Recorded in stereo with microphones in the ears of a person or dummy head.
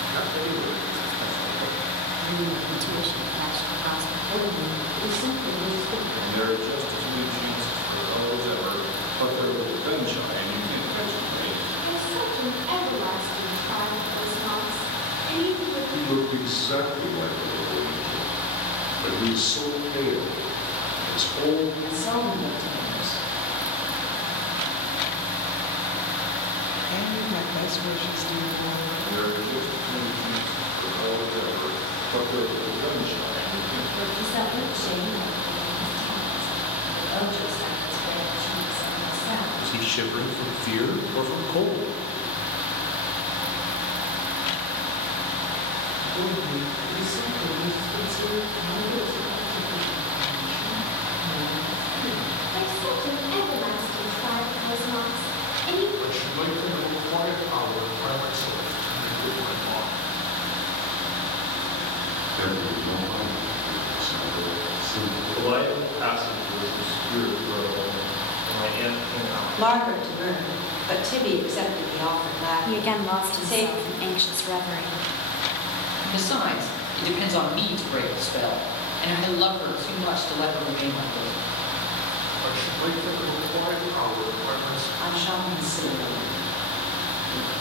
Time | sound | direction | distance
0.1 | a man speaking | 50° right (ahead or behind) | 0.5 m
2.1 | a woman speaking | 60° right (ahead or behind) | 0.6 m
4.2 | a woman speaking | 25° right (ahead or behind) | 1.0 m
6.1 | a man speaking | 70° right (ahead or behind) | 0.9 m
11.8 | a woman speaking | 35° right (ahead or behind) | 1.3 m
15.9 | a man speaking | 25° left (ahead or behind) | 1.7 m
21.8 | a woman speaking | 15° left (ahead or behind) | 1.4 m
26.9 | a woman speaking | 50° left (ahead or behind) | 0.7 m
28.9 | a man speaking | 65° right (ahead or behind) | 0.9 m
34.2 | a woman speaking | 40° left (ahead or behind) | 1.3 m
39.6 | a man speaking | 70° left (ahead or behind) | 0.7 m
46.0 | a woman speaking | 40° right (ahead or behind) | 1.2 m
52.5 | a woman speaking | 10° left (ahead or behind) | 1.5 m
56.0 | a man speaking | 80° left | 1.2 m
62.4 | a man speaking | 80° right | 1.1 m
65.3 | a man speaking | 15° right (ahead or behind) | 1.5 m
69.6 | a woman speaking | 5° left (ahead or behind) | 1.2 m
72.7 | a woman speaking | 10° left (ahead or behind) | 0.5 m
76.0 | a man speaking | 35° left (ahead or behind) | 1.1 m
82.4 | a man speaking | 45° right (ahead or behind) | 0.6 m
85.0 | a woman speaking | 10° right (ahead or behind) | 1.2 m